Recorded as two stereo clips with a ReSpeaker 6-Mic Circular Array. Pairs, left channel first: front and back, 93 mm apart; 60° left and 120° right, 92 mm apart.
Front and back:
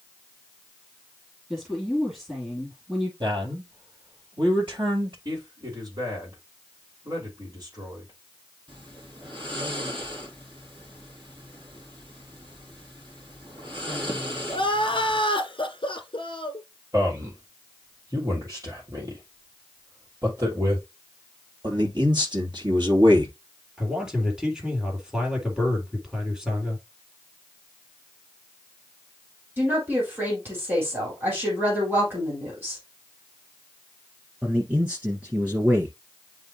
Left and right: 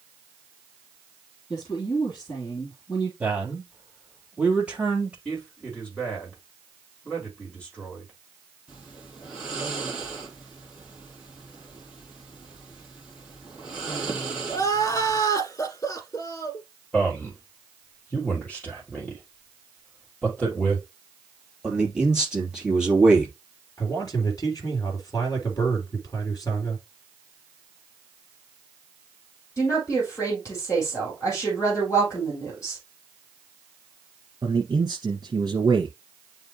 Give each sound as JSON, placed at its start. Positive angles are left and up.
{"t": 1.5, "sound": "a woman speaking", "azimuth_deg": 100, "distance_m": 3.0}
{"t": 3.2, "sound": "a man speaking", "azimuth_deg": 165, "distance_m": 3.5}
{"t": 5.2, "sound": "a man speaking", "azimuth_deg": 135, "distance_m": 5.5}
{"t": 8.7, "sound": "snoring", "azimuth_deg": 160, "distance_m": 2.5}
{"t": 14.5, "sound": "crying", "azimuth_deg": 15, "distance_m": 1.4}
{"t": 16.9, "sound": "a man speaking", "azimuth_deg": 130, "distance_m": 3.5}
{"t": 21.6, "sound": "a man speaking", "azimuth_deg": 160, "distance_m": 3.0}
{"t": 23.8, "sound": "a man speaking", "azimuth_deg": 100, "distance_m": 3.0}
{"t": 29.6, "sound": "a woman speaking", "azimuth_deg": 110, "distance_m": 4.5}
{"t": 34.4, "sound": "a man speaking", "azimuth_deg": -125, "distance_m": 1.7}